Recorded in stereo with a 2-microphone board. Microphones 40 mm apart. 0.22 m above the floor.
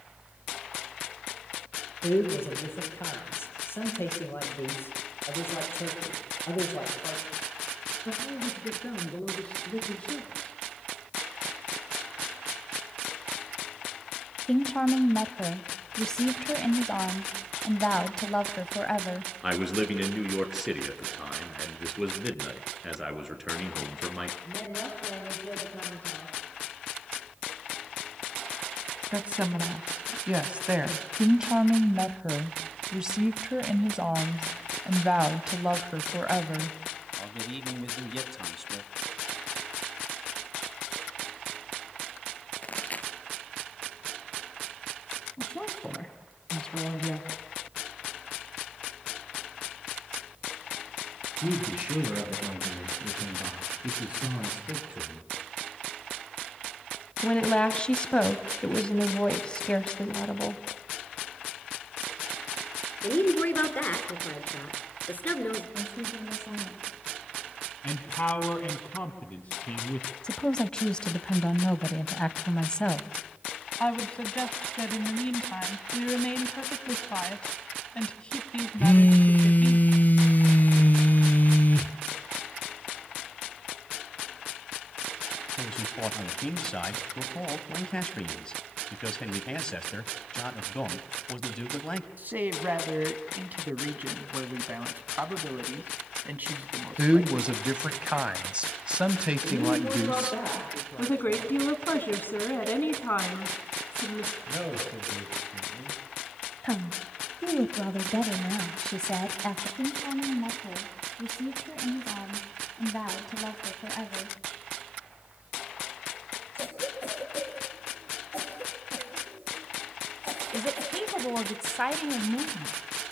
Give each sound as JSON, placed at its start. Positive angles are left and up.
{"t": 2.0, "sound": "a man speaking", "side_deg": 70, "distance_m": 6.5}
{"t": 8.1, "sound": "a man speaking", "side_deg": 25, "distance_m": 3.0}
{"t": 14.5, "sound": "a woman speaking", "side_deg": 15, "distance_m": 0.9}
{"t": 19.4, "sound": "a man speaking", "side_deg": -10, "distance_m": 3.0}
{"t": 24.4, "sound": "a woman speaking", "side_deg": 35, "distance_m": 5.0}
{"t": 29.1, "sound": "a woman speaking", "side_deg": -35, "distance_m": 1.3}
{"t": 31.2, "sound": "a woman speaking", "side_deg": -20, "distance_m": 1.0}
{"t": 37.2, "sound": "a man speaking", "side_deg": -5, "distance_m": 1.3}
{"t": 42.6, "sound": "a pop", "side_deg": 40, "distance_m": 1.2}
{"t": 45.4, "sound": "a woman speaking", "side_deg": 20, "distance_m": 1.7}
{"t": 51.4, "sound": "a man speaking", "side_deg": -30, "distance_m": 4.0}
{"t": 57.2, "sound": "a woman speaking", "side_deg": 25, "distance_m": 1.1}
{"t": 63.0, "sound": "a woman speaking", "side_deg": 45, "distance_m": 2.5}
{"t": 65.7, "sound": "a woman speaking", "side_deg": -10, "distance_m": 6.5}
{"t": 67.8, "sound": "a man speaking", "side_deg": 50, "distance_m": 1.8}
{"t": 70.2, "sound": "a woman speaking", "side_deg": 25, "distance_m": 1.0}
{"t": 73.8, "sound": "a woman speaking", "side_deg": 30, "distance_m": 1.3}
{"t": 78.8, "sound": "a phone buzzing", "side_deg": 45, "distance_m": 1.1}
{"t": 85.6, "sound": "a man speaking", "side_deg": 20, "distance_m": 1.5}
{"t": 92.2, "sound": "a man speaking", "side_deg": -45, "distance_m": 1.7}
{"t": 97.0, "sound": "a man speaking", "side_deg": -30, "distance_m": 1.1}
{"t": 99.4, "sound": "a woman speaking", "side_deg": 45, "distance_m": 7.5}
{"t": 101.0, "sound": "a woman speaking", "side_deg": 55, "distance_m": 2.5}
{"t": 104.5, "sound": "a man speaking", "side_deg": -30, "distance_m": 4.0}
{"t": 106.6, "sound": "a woman speaking", "side_deg": 20, "distance_m": 1.0}
{"t": 109.8, "sound": "a woman speaking", "side_deg": 0, "distance_m": 1.5}
{"t": 116.5, "sound": "a cough", "side_deg": -60, "distance_m": 4.5}
{"t": 120.5, "sound": "a woman speaking", "side_deg": -10, "distance_m": 0.9}